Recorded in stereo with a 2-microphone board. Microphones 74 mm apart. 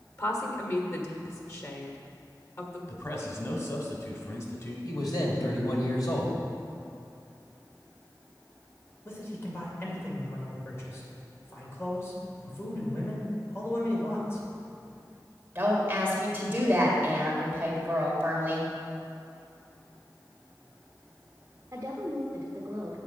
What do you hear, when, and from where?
0.2 s a woman speaking: 45° left (ahead or behind), 1.4 m
2.9 s a man speaking: 45° left (ahead or behind), 1.8 m
4.8 s a man speaking: 65° left (ahead or behind), 1.8 m
9.1 s a man speaking: 35° left (ahead or behind), 2 m
15.6 s a woman speaking: 25° right (ahead or behind), 1.8 m
21.7 s a woman speaking: 40° right (ahead or behind), 1.2 m